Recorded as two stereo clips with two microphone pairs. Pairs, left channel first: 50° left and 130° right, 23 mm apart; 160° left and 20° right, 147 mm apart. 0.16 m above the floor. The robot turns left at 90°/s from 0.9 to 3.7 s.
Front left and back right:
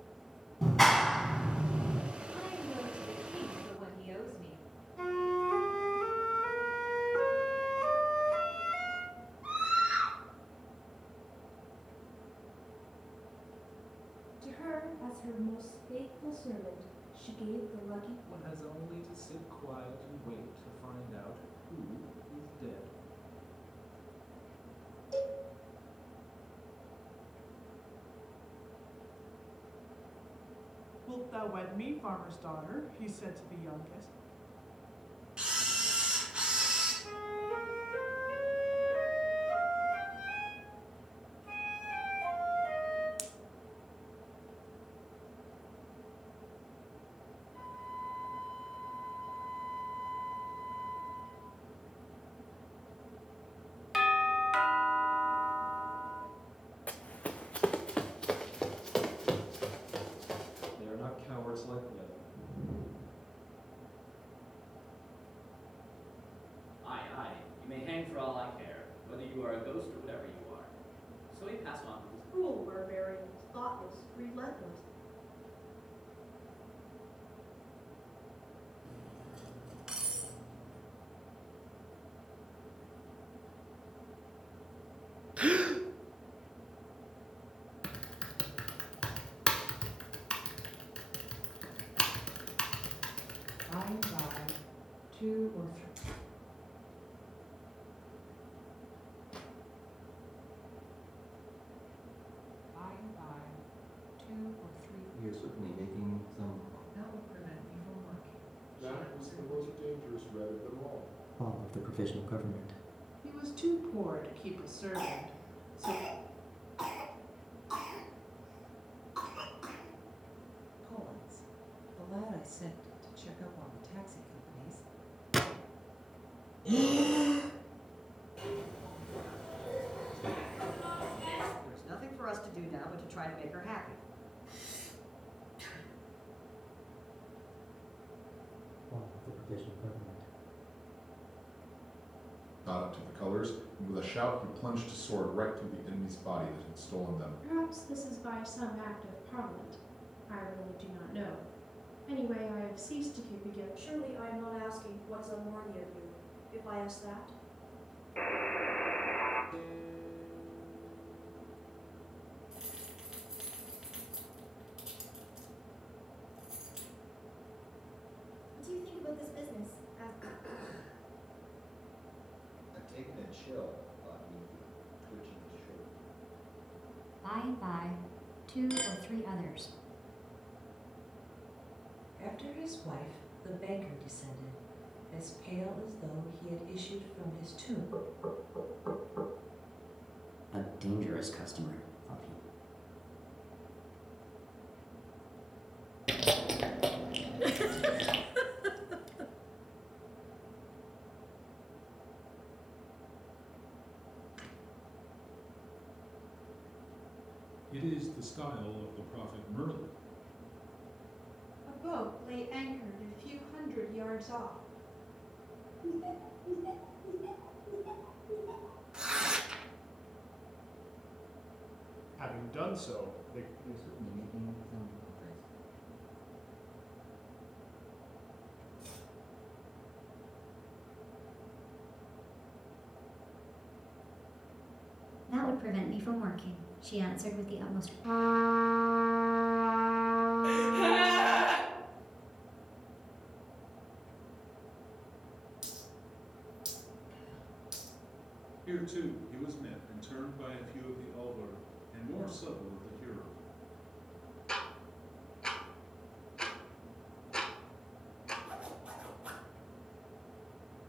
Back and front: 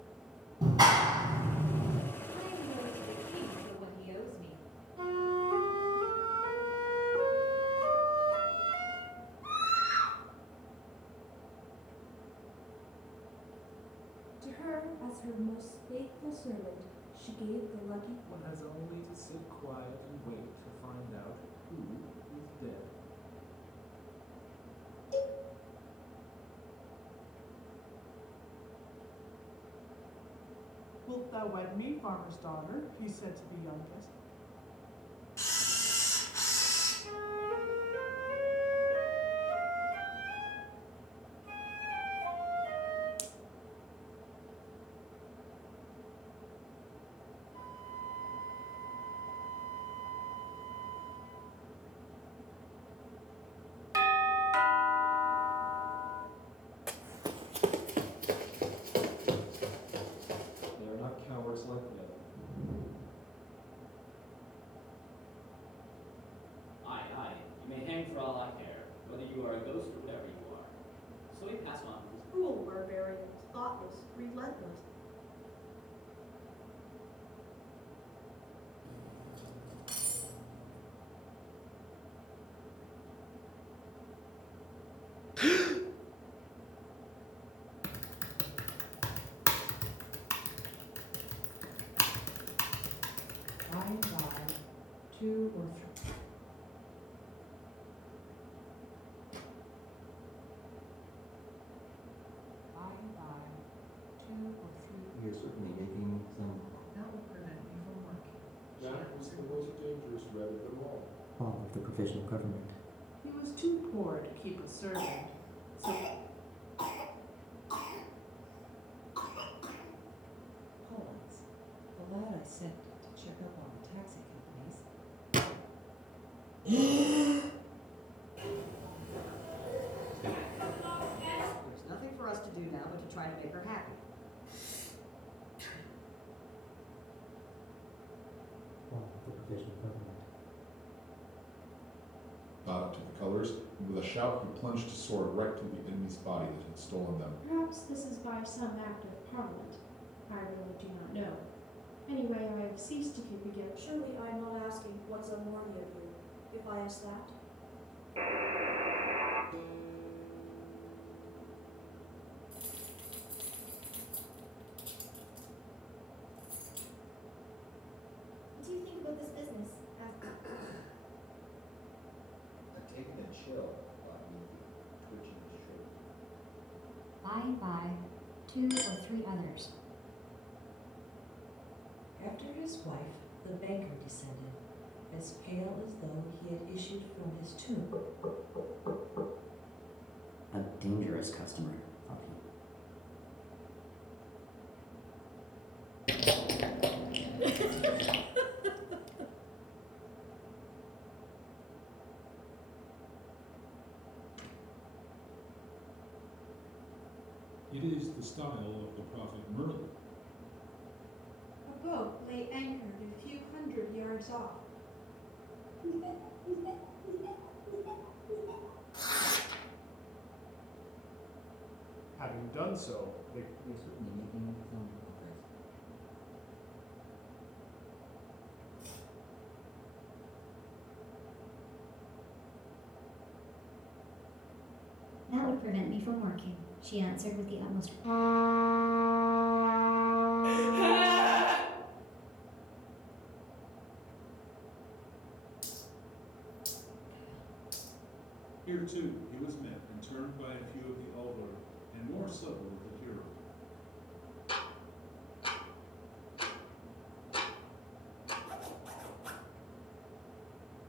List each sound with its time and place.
0.6 s a clap: 15° right, 1.1 m; by 2.0 s 115° right, 1.1 m
2.3 s a woman speaking: 100° right, 3.5 m; by 4.7 s 135° left, 3.5 m
5.0 s a flute: straight ahead, 0.6 m
9.4 s a scream: 125° right, 2 m
14.4 s a woman speaking: 105° left, 1.8 m
18.2 s a man speaking: 100° left, 1.5 m
25.1 s a cowbell: 120° left, 3.5 m
31.1 s a woman speaking: 160° left, 1.1 m
35.4 s a camera shutter: 140° right, 2.0 m
37.0 s a flute: 35° right, 2 m
43.2 s a pop: 45° right, 0.8 m
47.5 s a flute: 5° left, 1.1 m
53.9 s a doorbell: 60° right, 1.6 m
56.9 s running footsteps: 70° left, 0.6 m; by 60.7 s 30° right, 2 m
60.8 s a man speaking: 125° left, 2 m
62.4 s a whoosh: 80° right, 1.1 m
66.8 s a man speaking: 135° left, 3 m
72.3 s a woman speaking: 80° left, 2 m
78.8 s cutlery clinking: 70° right, 1.0 m
85.4 s a gasp: 120° right, 0.5 m
87.8 s typing on a keyboard: 95° left, 0.9 m
93.7 s a woman speaking: 140° left, 3 m
96.0 s tearing paper: straight behind, 2.5 m
99.3 s a gunshot: 5° left, 1.3 m
102.7 s a woman speaking: 10° right, 1.0 m
105.1 s a man speaking: 170° left, 3.5 m
106.9 s a woman speaking: 105° right, 1.9 m
108.8 s a man speaking: 125° left, 3.5 m
111.4 s a man speaking: 35° left, 1.0 m
113.2 s a woman speaking: 135° right, 1.8 m
114.9 s a cough: straight behind, 1.4 m
120.8 s a woman speaking: 35° right, 1.8 m
125.3 s a gunshot: 30° right, 0.6 m
126.7 s breathing: straight ahead, 1.5 m
128.4 s a zipper: 5° right, 2.5 m
131.6 s a man speaking: 125° left, 1.6 m
134.5 s breathing: 170° left, 3.5 m
138.9 s a man speaking: 125° left, 4 m
142.7 s a man speaking: 25° right, 1.8 m
147.4 s a woman speaking: 150° left, 3 m
153.8 s a woman speaking: 60° right, 3 m
158.2 s a buzzer: 30° left, 0.8 m
159.5 s a guitar: 10° right, 1.4 m
162.5 s keys jangling: 60° right, 1.6 m
168.6 s a woman speaking: 35° right, 2.5 m
170.2 s throat clearing: 95° left, 1.7 m
172.7 s a man speaking: 165° left, 3.5 m
177.2 s a woman speaking: 15° right, 1.1 m
178.7 s a clink: 75° left, 1.0 m
182.2 s a woman speaking: 170° left, 3 m
187.9 s knocking: 145° left, 1.1 m
190.5 s a man speaking: 170° right, 1.4 m
196.1 s chewing: 170° left, 0.8 m
197.4 s a giggle: 50° right, 0.6 m
204.4 s snoring: 170° right, 1.6 m
207.7 s a man speaking: 45° right, 1.9 m
211.7 s a woman speaking: 170° left, 3.5 m
215.8 s laughter: 25° right, 2 m
218.9 s tearing paper: 160° right, 0.8 m
222.2 s a man speaking: 110° left, 1.2 m
223.6 s a man speaking: 160° right, 2 m
228.8 s chopping: 10° right, 3 m
235.3 s a woman speaking: 35° right, 1.5 m
238.0 s a trumpet: 160° left, 0.7 m
240.4 s a gasp: 45° right, 2 m
245.6 s a dropped coin: 170° left, 2.0 m
247.1 s whispering: 125° left, 3 m
248.7 s a man speaking: 170° left, 2.5 m
254.5 s ticking: 115° left, 0.9 m
258.4 s a zipper: 105° right, 1.6 m